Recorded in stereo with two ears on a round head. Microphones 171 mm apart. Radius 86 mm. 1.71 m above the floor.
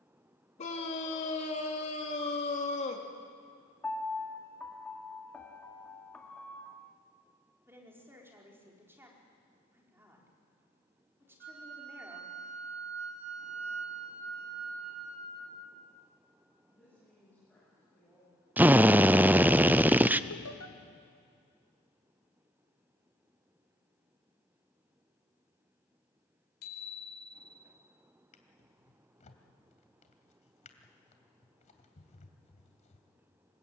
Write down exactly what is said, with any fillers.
But in the search, I received a check. My God. Which took me to the marrow.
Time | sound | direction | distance
0.6 | a scream | 35° left (ahead or behind) | 3 m
3.8 | a piano | 5° left (ahead or behind) | 1.7 m
7.7 | a woman speaking | 10° right (ahead or behind) | 4.5 m
11.4 | a flute | 60° right (ahead or behind) | 5 m
16.7 | a woman speaking | 10° left (ahead or behind) | 9 m
18.6 | a drill | 10° right (ahead or behind) | 0.5 m
20.3 | laughter | 70° left (ahead or behind) | 1.4 m
26.6 | a bicycle bell | 70° left (ahead or behind) | 4.5 m
28.3 | a drawer | 40° left (ahead or behind) | 2.5 m